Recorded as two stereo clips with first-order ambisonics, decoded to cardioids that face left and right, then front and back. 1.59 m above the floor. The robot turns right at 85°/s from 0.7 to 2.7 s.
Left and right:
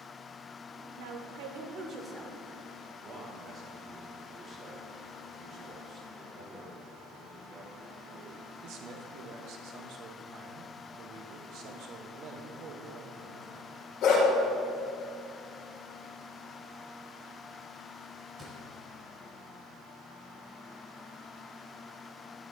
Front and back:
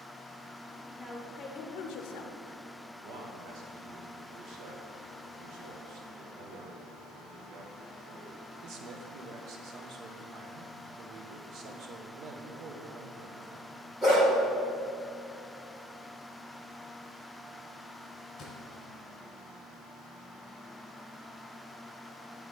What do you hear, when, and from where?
1.0 s a woman speaking: 100° right, 0.9 m; by 2.9 s 45° left, 0.9 m
3.0 s a man speaking: 150° right, 1.2 m
8.6 s a man speaking: 130° right, 0.9 m
14.0 s a dog barking: 110° left, 1.8 m
18.4 s a thud: 30° right, 1.6 m